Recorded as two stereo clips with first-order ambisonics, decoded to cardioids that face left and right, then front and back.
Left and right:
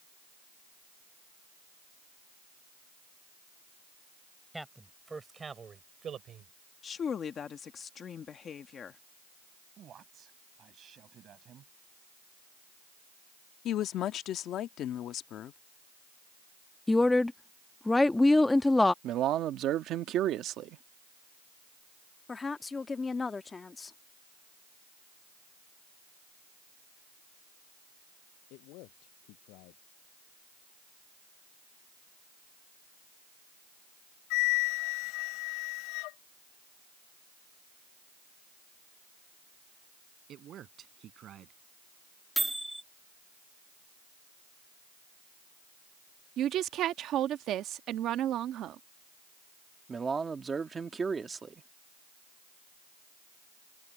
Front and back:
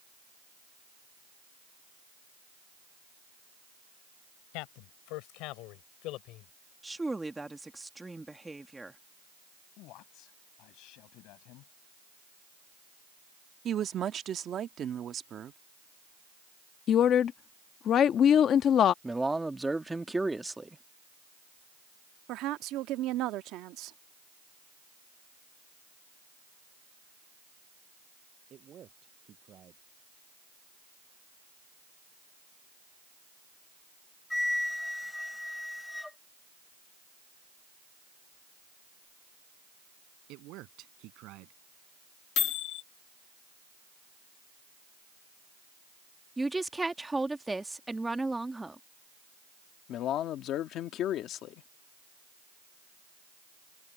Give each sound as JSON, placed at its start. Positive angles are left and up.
{"t": 4.5, "sound": "a man speaking", "azimuth_deg": 0}
{"t": 6.8, "sound": "a woman speaking", "azimuth_deg": 105}
{"t": 9.8, "sound": "a man speaking", "azimuth_deg": -30}
{"t": 13.7, "sound": "a woman speaking", "azimuth_deg": 125}
{"t": 16.9, "sound": "a woman speaking", "azimuth_deg": 15}
{"t": 19.0, "sound": "a man speaking", "azimuth_deg": -100}
{"t": 22.3, "sound": "a woman speaking", "azimuth_deg": 160}
{"t": 28.5, "sound": "a man speaking", "azimuth_deg": 120}
{"t": 34.3, "sound": "a flute", "azimuth_deg": 85}
{"t": 40.3, "sound": "a man speaking", "azimuth_deg": -145}
{"t": 42.4, "sound": "a microwave", "azimuth_deg": -5}
{"t": 46.4, "sound": "a woman speaking", "azimuth_deg": -100}
{"t": 49.9, "sound": "a man speaking", "azimuth_deg": -20}